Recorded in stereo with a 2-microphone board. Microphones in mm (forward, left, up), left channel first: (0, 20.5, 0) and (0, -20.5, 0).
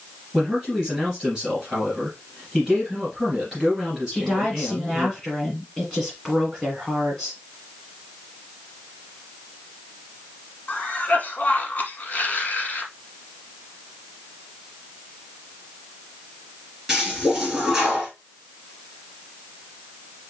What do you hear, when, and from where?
0.3 s a man speaking: 5° right (ahead or behind), 2.5 m
4.1 s a woman speaking: 10° left (ahead or behind), 1.5 m
10.7 s a cough: 40° left (ahead or behind), 1.5 m
16.9 s a toilet flushing: 10° right (ahead or behind), 3 m